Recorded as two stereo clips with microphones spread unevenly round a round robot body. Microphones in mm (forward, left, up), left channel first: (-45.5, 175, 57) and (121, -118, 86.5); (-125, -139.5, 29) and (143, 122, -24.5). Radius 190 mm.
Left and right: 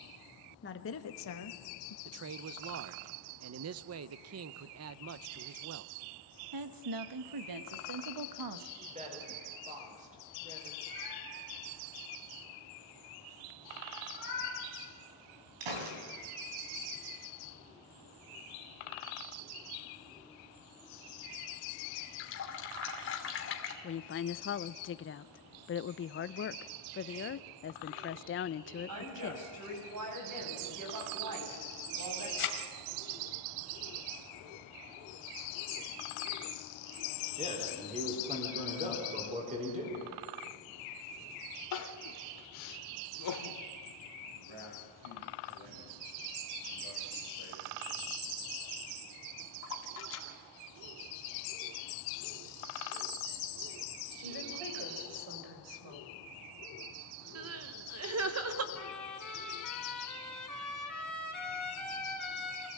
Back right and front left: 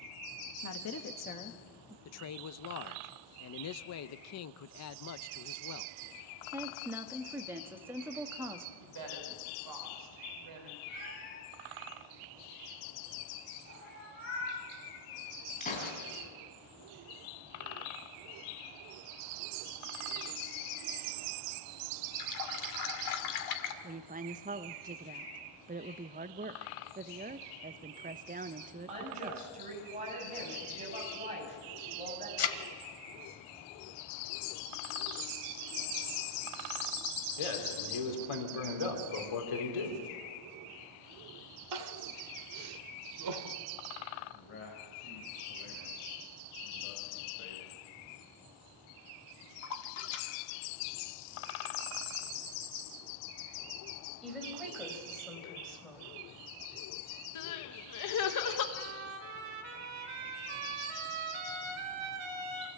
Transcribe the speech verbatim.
Not a bit of it, sir. The trade was large, and in this way the king could add much to his wealth. That's nothing prevents a sensible cause. Better fast, Remy. When you find this hollow, dig it out. But it will be hard work, for the earth has been pressed down into it with care. Unjust to require him to give up life while that... Yes, and he was planning to burn it up, but what could he do? So... Wrath keeps calamity, and darkness favors. Even quicker than the sun could smoke.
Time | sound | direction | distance
0.6 | a woman speaking | 175° left | 1.4 m
2.0 | a man speaking | 90° right | 0.6 m
6.5 | a woman speaking | 35° right | 1.4 m
8.8 | a woman speaking | 10° left | 4 m
10.9 | a cat meowing | 75° right | 9 m
15.6 | a gunshot | 65° right | 4 m
22.2 | a running tap | 175° left | 1.8 m
23.8 | a woman speaking | 90° left | 0.6 m
28.9 | a woman speaking | 30° right | 7 m
32.4 | a thud | straight behind | 1.3 m
37.4 | a man speaking | 130° right | 3.5 m
41.7 | crying | 85° left | 1.6 m
44.3 | a man speaking | 80° right | 4.5 m
49.6 | a splash | 170° left | 2 m
54.2 | a woman speaking | 45° right | 4 m
57.4 | crying | 100° right | 1.2 m
58.8 | a trumpet | 30° left | 3.5 m